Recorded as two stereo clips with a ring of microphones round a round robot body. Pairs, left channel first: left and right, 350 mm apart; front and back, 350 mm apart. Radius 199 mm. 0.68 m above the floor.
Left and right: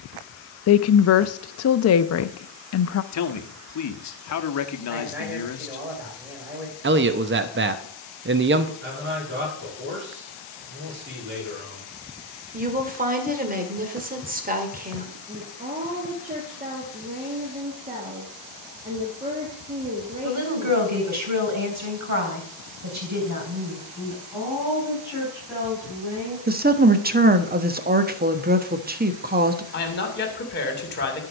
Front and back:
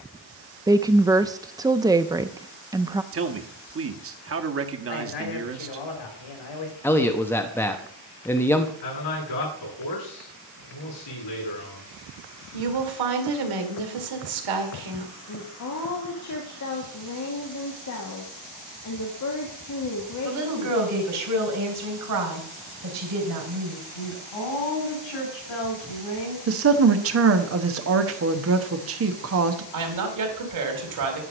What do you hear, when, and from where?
0.7 s a woman speaking: 105° left, 0.6 m
3.1 s a man speaking: 130° left, 1.1 m
4.9 s a man speaking: 5° right, 3 m
6.8 s a man speaking: 80° right, 0.7 m
8.8 s a man speaking: 25° right, 7.5 m
12.5 s a woman speaking: 155° right, 2.0 m
15.3 s a woman speaking: 25° right, 1.4 m
20.2 s a woman speaking: 130° right, 3.5 m
23.9 s a woman speaking: 5° right, 5.5 m
26.5 s a woman speaking: 145° right, 1.1 m
29.7 s a woman speaking: 150° left, 2.5 m